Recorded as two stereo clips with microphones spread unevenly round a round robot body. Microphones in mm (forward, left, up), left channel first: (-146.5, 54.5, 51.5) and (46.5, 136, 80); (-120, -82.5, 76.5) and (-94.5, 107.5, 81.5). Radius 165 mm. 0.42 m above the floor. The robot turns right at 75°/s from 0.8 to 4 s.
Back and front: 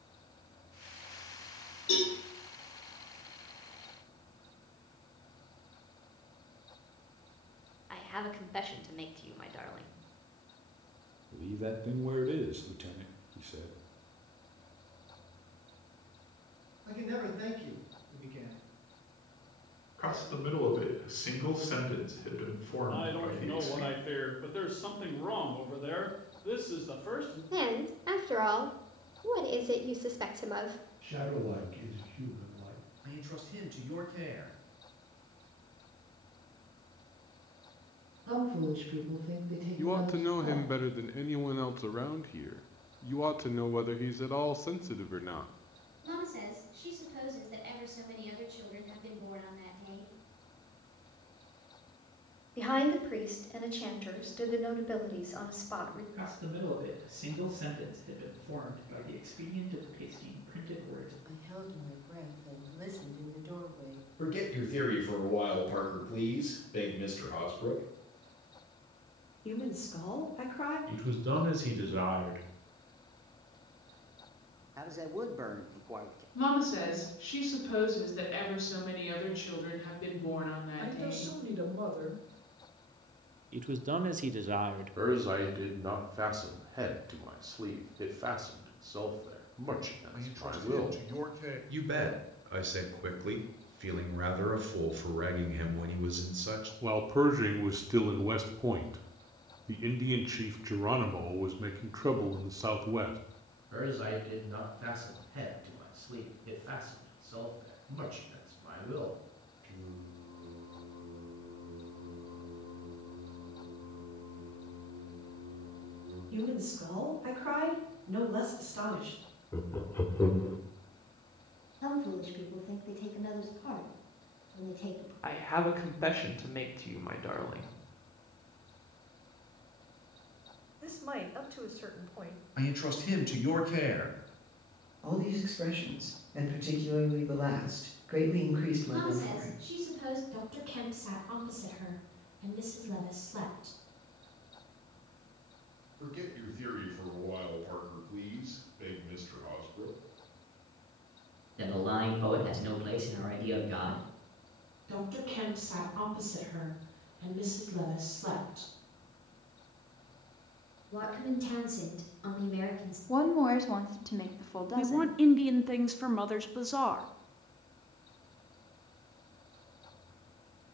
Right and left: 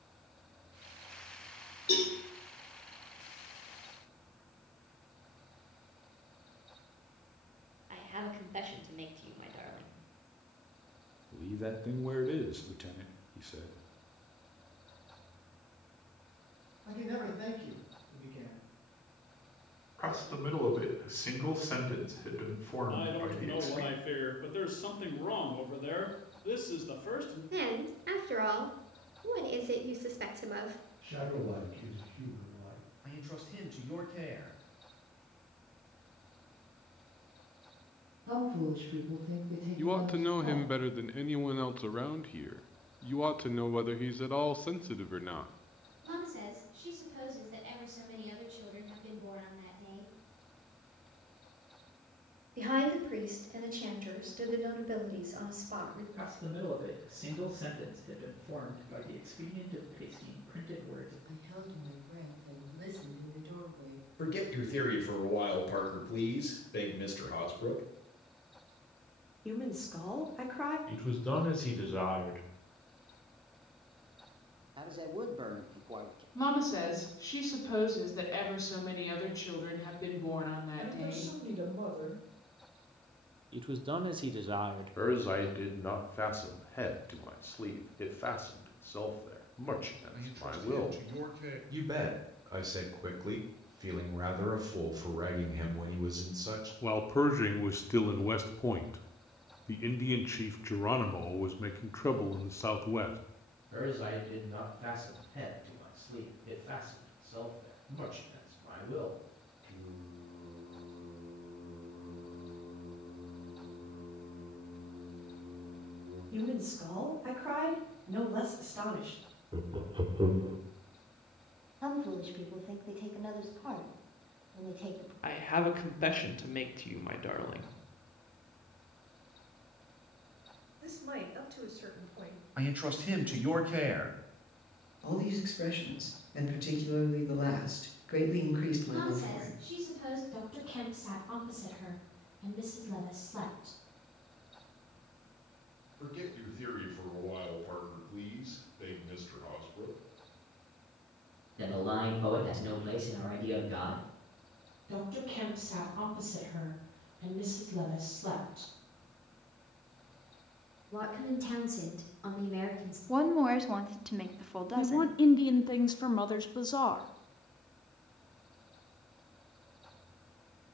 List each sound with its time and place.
1.9 s a cowbell: 140° right, 6 m; by 2.1 s 120° right, 6 m
7.9 s a woman speaking: 125° left, 1.9 m
11.3 s a man speaking: 10° right, 1.0 m
16.9 s a man speaking: 5° left, 7 m
20.0 s a man speaking: 175° right, 4.5 m
22.9 s a man speaking: 85° right, 1.9 m
27.5 s a woman speaking: 95° left, 1.6 m
31.0 s a man speaking: 50° left, 4.5 m
33.0 s a man speaking: 10° right, 2.0 m
38.3 s a woman speaking: 30° left, 6 m
39.8 s a man speaking: 165° right, 0.7 m
46.0 s a woman speaking: 60° left, 5 m
52.6 s a woman speaking: 125° left, 3 m
56.1 s a man speaking: straight ahead, 7 m
61.2 s a woman speaking: 100° left, 3 m
64.2 s a man speaking: 110° right, 2.5 m
69.5 s a woman speaking: 175° left, 1.7 m
70.9 s a man speaking: 15° right, 1.9 m
74.8 s a man speaking: 100° left, 1.4 m
76.3 s a woman speaking: 170° right, 4.5 m
80.8 s a man speaking: 25° left, 2.5 m
83.5 s a man speaking: 45° left, 0.8 m
85.0 s a man speaking: 45° right, 1.4 m
90.1 s a man speaking: 100° left, 1.9 m
91.7 s a man speaking: 15° left, 1.6 m
96.8 s a man speaking: 45° right, 0.9 m
103.7 s a man speaking: 20° left, 5 m
109.6 s singing: 20° left, 5 m
116.3 s a woman speaking: 5° left, 5 m
119.5 s laughter: 140° left, 1.3 m
121.8 s a woman speaking: 165° left, 3.5 m
125.2 s a woman speaking: 95° right, 1.2 m
130.8 s a woman speaking: 105° left, 2.5 m
132.6 s a man speaking: 165° left, 2.5 m
135.0 s a man speaking: 60° right, 2 m
138.9 s a woman speaking: 40° left, 6.5 m
140.3 s a woman speaking: straight ahead, 5.5 m
146.0 s a man speaking: 30° right, 3 m
151.6 s a man speaking: 40° left, 5.5 m
154.9 s a woman speaking: 30° left, 5 m
160.9 s a woman speaking: straight behind, 4.5 m
163.1 s a woman speaking: 170° left, 1.2 m
164.8 s a woman speaking: 85° right, 0.7 m